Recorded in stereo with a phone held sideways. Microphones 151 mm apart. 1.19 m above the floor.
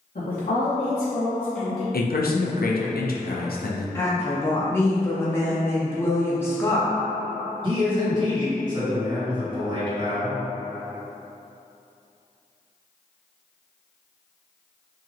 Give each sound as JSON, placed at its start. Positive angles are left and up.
{"t": 0.1, "sound": "a woman speaking", "side_deg": 70, "distance_m": 1.0}
{"t": 1.9, "sound": "a man speaking", "side_deg": 85, "distance_m": 0.5}
{"t": 4.0, "sound": "a woman speaking", "side_deg": 15, "distance_m": 0.5}
{"t": 7.6, "sound": "a man speaking", "side_deg": -35, "distance_m": 2.0}